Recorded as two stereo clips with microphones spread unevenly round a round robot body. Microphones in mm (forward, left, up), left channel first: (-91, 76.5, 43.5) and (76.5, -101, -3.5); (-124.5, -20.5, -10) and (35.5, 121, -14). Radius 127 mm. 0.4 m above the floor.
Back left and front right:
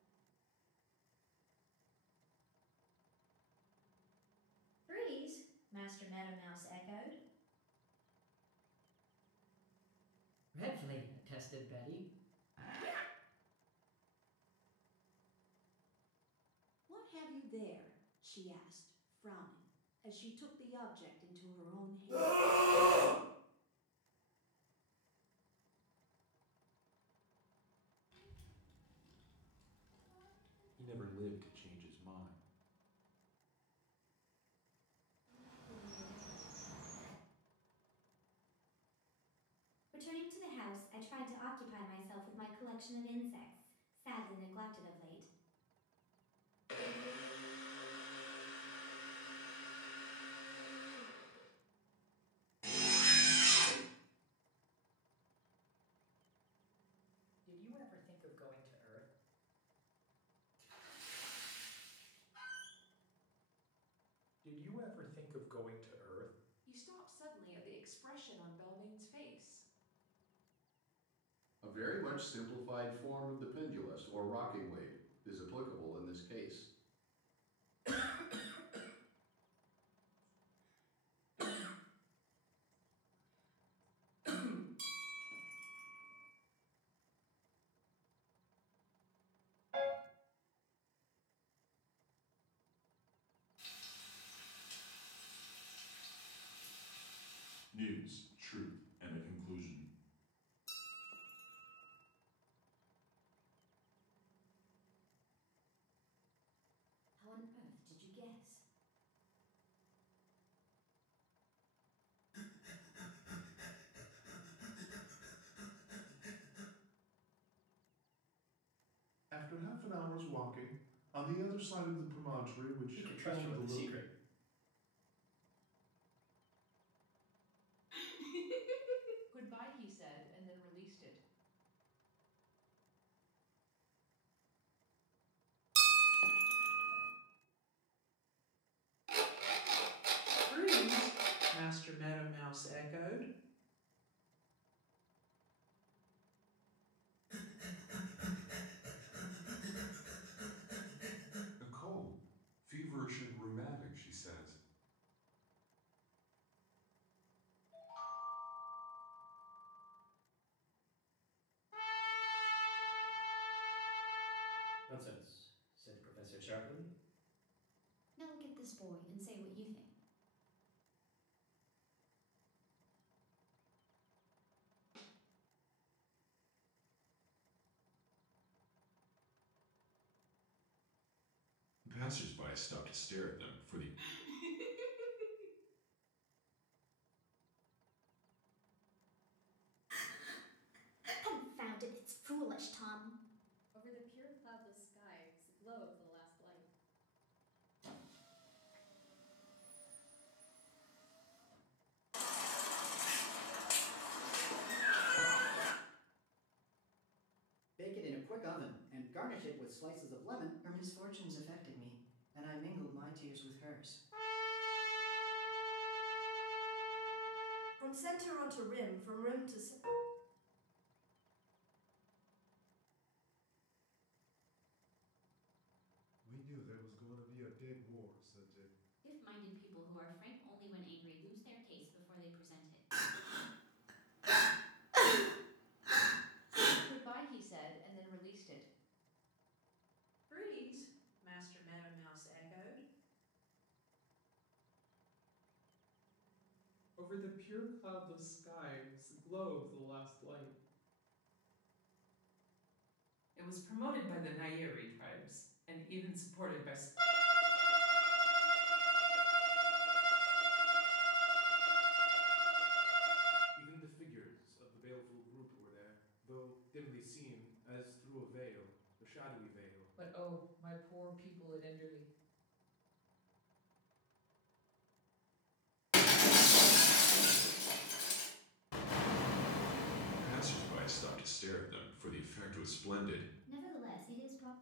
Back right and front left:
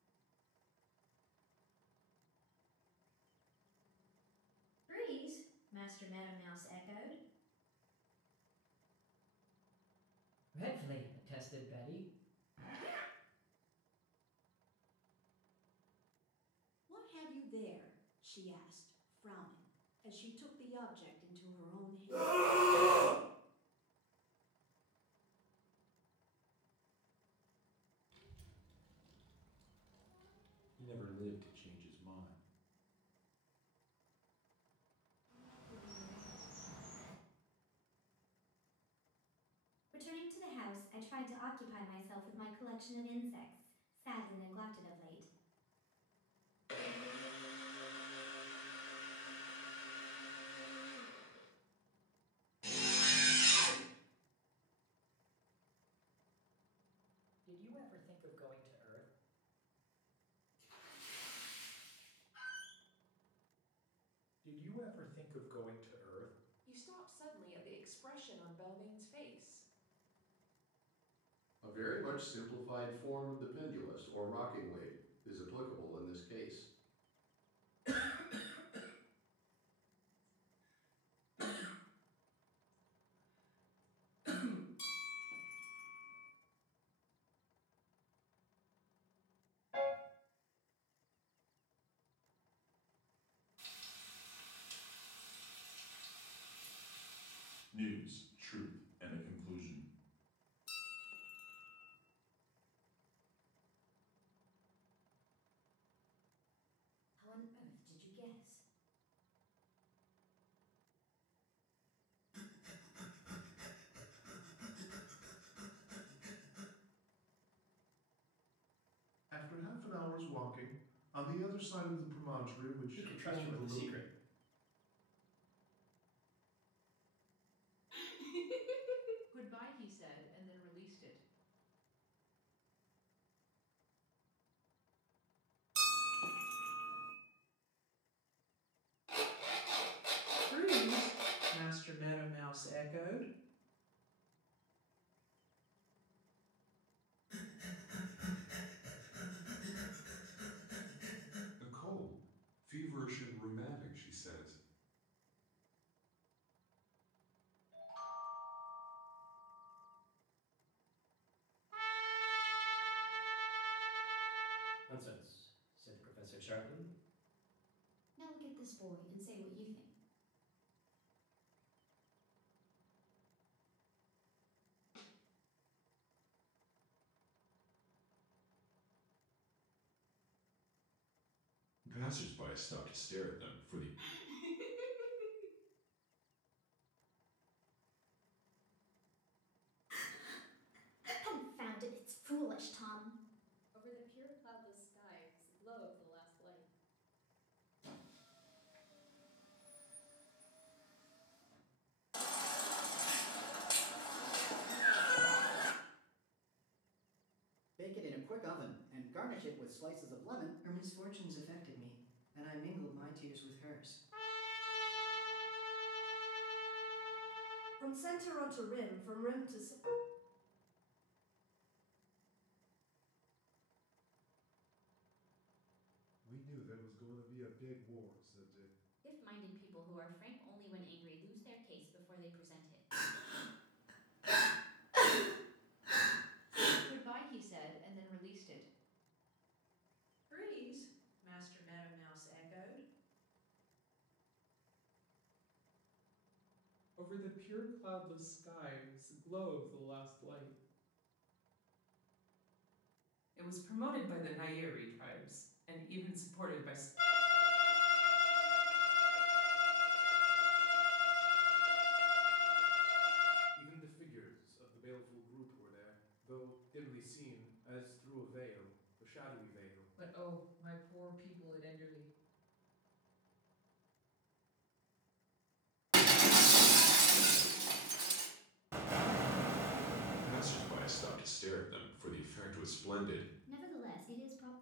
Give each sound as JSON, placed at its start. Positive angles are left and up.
{"t": 4.9, "sound": "a woman speaking", "azimuth_deg": -125, "distance_m": 1.2}
{"t": 10.5, "sound": "a man speaking", "azimuth_deg": -65, "distance_m": 1.8}
{"t": 12.6, "sound": "a zipper", "azimuth_deg": -15, "distance_m": 0.6}
{"t": 16.9, "sound": "a woman speaking", "azimuth_deg": -145, "distance_m": 0.8}
{"t": 22.1, "sound": "a scream", "azimuth_deg": -35, "distance_m": 1.1}
{"t": 28.1, "sound": "a child speaking", "azimuth_deg": 105, "distance_m": 1.1}
{"t": 30.8, "sound": "a man speaking", "azimuth_deg": -95, "distance_m": 0.8}
{"t": 35.3, "sound": "a bird", "azimuth_deg": -100, "distance_m": 2.0}
{"t": 39.9, "sound": "a woman speaking", "azimuth_deg": -165, "distance_m": 1.7}
{"t": 46.7, "sound": "a blender", "azimuth_deg": 180, "distance_m": 0.7}
{"t": 52.6, "sound": "a zipper", "azimuth_deg": -135, "distance_m": 1.0}
{"t": 57.5, "sound": "a man speaking", "azimuth_deg": 80, "distance_m": 1.1}
{"t": 60.6, "sound": "a splash", "azimuth_deg": -100, "distance_m": 1.7}
{"t": 62.3, "sound": "a squeak", "azimuth_deg": -155, "distance_m": 1.8}
{"t": 64.4, "sound": "a man speaking", "azimuth_deg": -130, "distance_m": 1.2}
{"t": 66.7, "sound": "a woman speaking", "azimuth_deg": 145, "distance_m": 1.1}
{"t": 71.6, "sound": "a man speaking", "azimuth_deg": -105, "distance_m": 2.0}
{"t": 77.8, "sound": "a cough", "azimuth_deg": -90, "distance_m": 1.8}
{"t": 84.8, "sound": "a bell", "azimuth_deg": -105, "distance_m": 1.2}
{"t": 89.7, "sound": "a piano", "azimuth_deg": -85, "distance_m": 2.0}
{"t": 93.6, "sound": "frying", "azimuth_deg": 120, "distance_m": 2.0}
{"t": 97.7, "sound": "a man speaking", "azimuth_deg": 140, "distance_m": 1.8}
{"t": 100.7, "sound": "a bell", "azimuth_deg": -145, "distance_m": 0.5}
{"t": 107.2, "sound": "a woman speaking", "azimuth_deg": -105, "distance_m": 1.9}
{"t": 112.3, "sound": "breathing", "azimuth_deg": 130, "distance_m": 1.0}
{"t": 119.3, "sound": "a man speaking", "azimuth_deg": -95, "distance_m": 2.0}
{"t": 123.0, "sound": "a man speaking", "azimuth_deg": -95, "distance_m": 2.0}
{"t": 127.9, "sound": "laughter", "azimuth_deg": 165, "distance_m": 1.1}
{"t": 129.3, "sound": "a woman speaking", "azimuth_deg": -130, "distance_m": 2.0}
{"t": 135.8, "sound": "a bell", "azimuth_deg": -25, "distance_m": 0.5}
{"t": 139.1, "sound": "an alarm clock", "azimuth_deg": -60, "distance_m": 0.6}
{"t": 140.5, "sound": "a woman speaking", "azimuth_deg": -115, "distance_m": 1.4}
{"t": 147.3, "sound": "breathing", "azimuth_deg": -140, "distance_m": 1.9}
{"t": 151.6, "sound": "a man speaking", "azimuth_deg": -140, "distance_m": 1.4}
{"t": 157.7, "sound": "a chime", "azimuth_deg": 135, "distance_m": 1.7}
{"t": 161.7, "sound": "a trumpet", "azimuth_deg": 80, "distance_m": 1.2}
{"t": 164.9, "sound": "a man speaking", "azimuth_deg": -170, "distance_m": 1.4}
{"t": 168.2, "sound": "a woman speaking", "azimuth_deg": 15, "distance_m": 0.8}
{"t": 174.9, "sound": "a snare drum", "azimuth_deg": -140, "distance_m": 0.9}
{"t": 181.8, "sound": "a man speaking", "azimuth_deg": -65, "distance_m": 2.0}
{"t": 184.0, "sound": "laughter", "azimuth_deg": -65, "distance_m": 1.5}
{"t": 189.9, "sound": "crying", "azimuth_deg": -110, "distance_m": 2.5}
{"t": 191.2, "sound": "a woman speaking", "azimuth_deg": -80, "distance_m": 0.9}
{"t": 193.7, "sound": "a woman speaking", "azimuth_deg": 180, "distance_m": 1.1}
{"t": 197.8, "sound": "a squeak", "azimuth_deg": -90, "distance_m": 1.9}
{"t": 202.1, "sound": "a baby crying", "azimuth_deg": 150, "distance_m": 0.5}
{"t": 207.8, "sound": "a man speaking", "azimuth_deg": 95, "distance_m": 0.8}
{"t": 210.6, "sound": "a man speaking", "azimuth_deg": -115, "distance_m": 1.7}
{"t": 214.1, "sound": "a trumpet", "azimuth_deg": -145, "distance_m": 0.7}
{"t": 217.8, "sound": "a woman speaking", "azimuth_deg": -55, "distance_m": 1.2}
{"t": 219.8, "sound": "dishes clattering", "azimuth_deg": -90, "distance_m": 2.0}
{"t": 226.2, "sound": "a man speaking", "azimuth_deg": -65, "distance_m": 1.6}
{"t": 229.0, "sound": "a woman speaking", "azimuth_deg": 145, "distance_m": 1.0}
{"t": 232.9, "sound": "crying", "azimuth_deg": -85, "distance_m": 0.7}
{"t": 236.9, "sound": "a woman speaking", "azimuth_deg": 55, "distance_m": 0.9}
{"t": 240.3, "sound": "a woman speaking", "azimuth_deg": -140, "distance_m": 1.7}
{"t": 247.0, "sound": "a woman speaking", "azimuth_deg": -175, "distance_m": 1.8}
{"t": 253.4, "sound": "a woman speaking", "azimuth_deg": -170, "distance_m": 1.6}
{"t": 257.0, "sound": "a violin", "azimuth_deg": -145, "distance_m": 0.5}
{"t": 263.6, "sound": "a man speaking", "azimuth_deg": 170, "distance_m": 0.9}
{"t": 270.0, "sound": "a woman speaking", "azimuth_deg": -135, "distance_m": 1.9}
{"t": 275.9, "sound": "breaking glass", "azimuth_deg": 115, "distance_m": 1.0}
{"t": 278.7, "sound": "an explosion", "azimuth_deg": 120, "distance_m": 0.6}
{"t": 280.2, "sound": "a man speaking", "azimuth_deg": 165, "distance_m": 0.8}
{"t": 283.5, "sound": "a woman speaking", "azimuth_deg": 175, "distance_m": 2.0}